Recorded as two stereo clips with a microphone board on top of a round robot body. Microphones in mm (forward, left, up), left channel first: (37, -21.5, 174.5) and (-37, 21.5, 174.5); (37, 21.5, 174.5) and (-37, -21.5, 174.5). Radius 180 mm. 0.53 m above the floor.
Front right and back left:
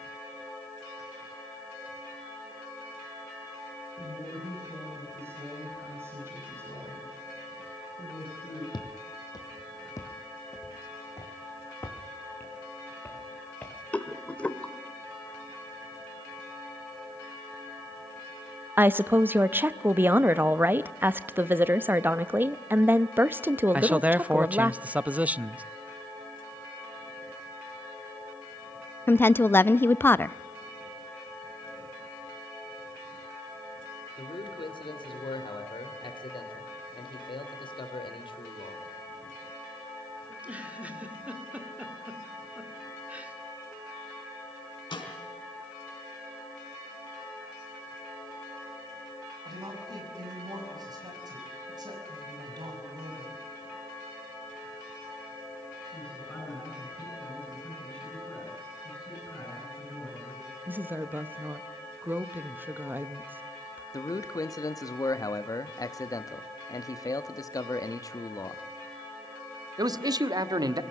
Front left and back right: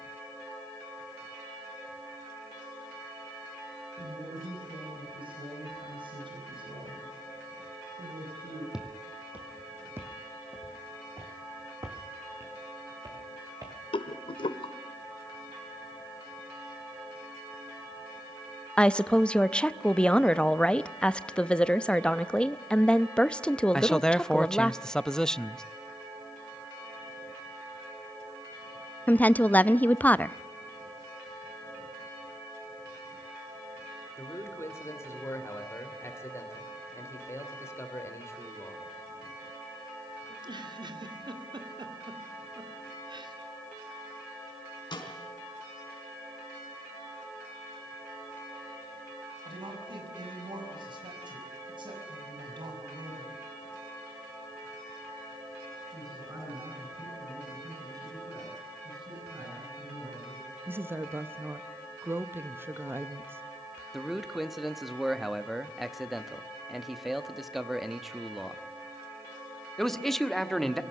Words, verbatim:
The more detailed with this very passage of his life, the more clear. I suppose your check will be honored, all right? Asked the visitor sardonically, and then burst into a I little shall therefore change the suppositions. From ten to eleven, he would potter. The rude coincidences were, however, accidental, and he failed to discover any true law. I do not think any mortal suspected, except maybe my dog Rover. This is Arbuthnot, groping for guidance. The rude coincidences were, however, accidental, and he failed to discover any true law. It was issued after an investigation.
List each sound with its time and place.
4.0 s a woman speaking: 150° right, 4.5 m
8.7 s footsteps: 70° right, 1.4 m; by 13.7 s 105° right, 3.5 m
13.9 s a rattle: 45° left, 0.8 m
18.8 s a woman speaking: 100° left, 0.8 m
23.7 s a man speaking: 100° left, 0.6 m
29.1 s a woman speaking: 15° right, 0.6 m
34.2 s a man speaking: 25° right, 3 m
40.3 s a giggle: 140° right, 2.5 m
44.9 s a snare drum: straight ahead, 4.5 m
49.5 s a woman speaking: 175° right, 6 m
55.9 s a man speaking: 110° right, 9 m
60.7 s a woman speaking: 175° right, 1.2 m
63.9 s a man speaking: 60° right, 1.0 m
69.8 s a man speaking: 115° left, 1.3 m